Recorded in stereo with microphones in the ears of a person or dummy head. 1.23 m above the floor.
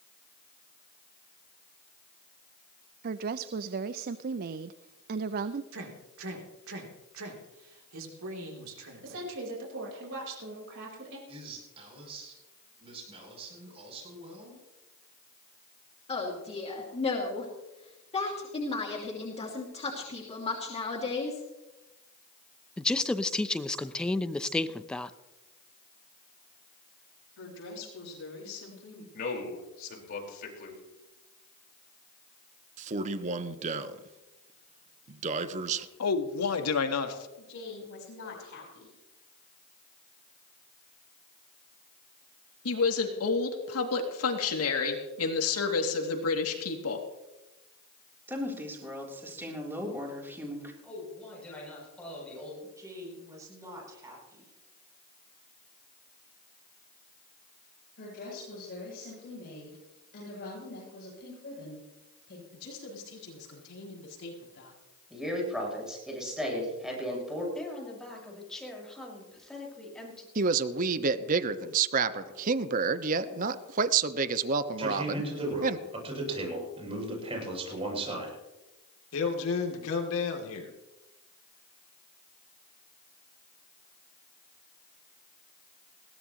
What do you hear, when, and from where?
3.0 s a woman speaking: 50° right (ahead or behind), 0.5 m
5.7 s a man speaking: 75° right (ahead or behind), 3.5 m
9.0 s a woman speaking: 70° right (ahead or behind), 4.5 m
11.3 s a man speaking: 30° right (ahead or behind), 9 m
16.1 s a woman speaking: 30° left (ahead or behind), 3 m
22.8 s a woman speaking: 5° left (ahead or behind), 0.7 m
27.4 s a woman speaking: 85° left, 4.5 m
29.1 s a man speaking: 50° left (ahead or behind), 5 m
32.8 s a man speaking: 40° right (ahead or behind), 1.2 m
36.0 s a man speaking: 85° left, 1.6 m
37.4 s a woman speaking: 80° left, 4.5 m
42.6 s a woman speaking: 75° left (ahead or behind), 3 m
48.3 s a woman speaking: 10° right (ahead or behind), 3.5 m
50.8 s a man speaking: 5° left (ahead or behind), 8.5 m
52.6 s a woman speaking: 15° right (ahead or behind), 9.5 m
58.0 s a woman speaking: 50° left (ahead or behind), 8.5 m
62.5 s a woman speaking: 65° left (ahead or behind), 7.5 m
65.1 s a man speaking: centre (ahead or behind), 9 m
67.5 s a woman speaking: centre (ahead or behind), 6 m
70.3 s a man speaking: 40° right (ahead or behind), 1.0 m
74.8 s a man speaking: 30° right (ahead or behind), 8 m
79.1 s a man speaking: 75° left (ahead or behind), 3 m